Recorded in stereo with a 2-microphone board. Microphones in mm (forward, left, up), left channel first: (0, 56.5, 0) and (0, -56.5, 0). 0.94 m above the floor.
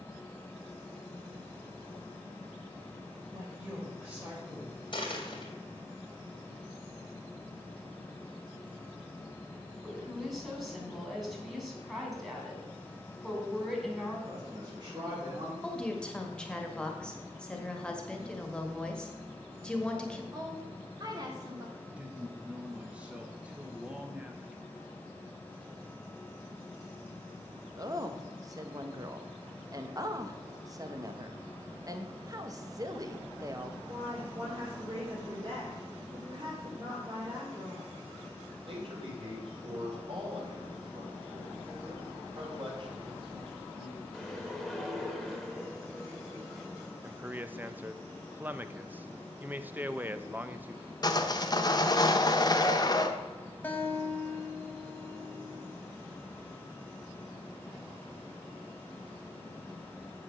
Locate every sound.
3.3 s a woman speaking: 15° right (ahead or behind), 4.5 m
4.9 s a dropped coin: 45° left (ahead or behind), 2 m
9.8 s a woman speaking: centre (ahead or behind), 3 m
14.3 s a man speaking: 40° right (ahead or behind), 3 m
15.6 s a woman speaking: 10° left (ahead or behind), 1.5 m
20.3 s a woman speaking: 35° right (ahead or behind), 2 m
21.8 s a man speaking: 10° right (ahead or behind), 1.0 m
27.8 s a woman speaking: 30° right (ahead or behind), 0.9 m
33.9 s a woman speaking: 50° right (ahead or behind), 2.5 m
38.6 s a man speaking: 50° right (ahead or behind), 3 m
44.1 s a whoosh: centre (ahead or behind), 1.5 m
47.0 s a man speaking: 15° right (ahead or behind), 0.5 m
51.0 s sawing: 35° left (ahead or behind), 0.8 m
53.6 s a guitar: 15° left (ahead or behind), 1.2 m